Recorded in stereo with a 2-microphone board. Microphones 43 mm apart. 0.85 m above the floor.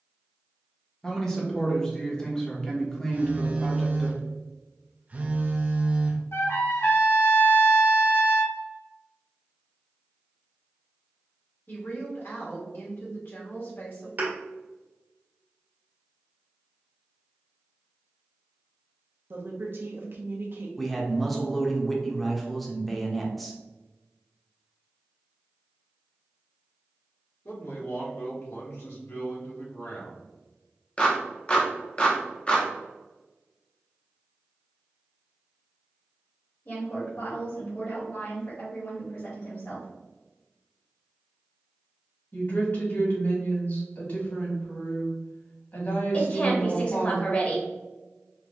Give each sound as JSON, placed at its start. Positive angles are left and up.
{"t": 1.0, "sound": "a man speaking", "side_deg": 15, "distance_m": 1.2}
{"t": 3.1, "sound": "a phone buzzing", "side_deg": -30, "distance_m": 0.5}
{"t": 6.3, "sound": "a trumpet", "side_deg": 70, "distance_m": 0.8}
{"t": 11.7, "sound": "a woman speaking", "side_deg": 60, "distance_m": 1.6}
{"t": 14.2, "sound": "a thud", "side_deg": -45, "distance_m": 1.7}
{"t": 19.3, "sound": "a woman speaking", "side_deg": -55, "distance_m": 0.9}
{"t": 20.8, "sound": "a man speaking", "side_deg": 0, "distance_m": 0.7}
{"t": 27.4, "sound": "a man speaking", "side_deg": 65, "distance_m": 1.5}
{"t": 31.0, "sound": "a clap", "side_deg": 30, "distance_m": 0.8}
{"t": 36.6, "sound": "a woman speaking", "side_deg": 65, "distance_m": 1.8}
{"t": 42.3, "sound": "a woman speaking", "side_deg": 55, "distance_m": 1.8}
{"t": 46.1, "sound": "a woman speaking", "side_deg": 35, "distance_m": 1.2}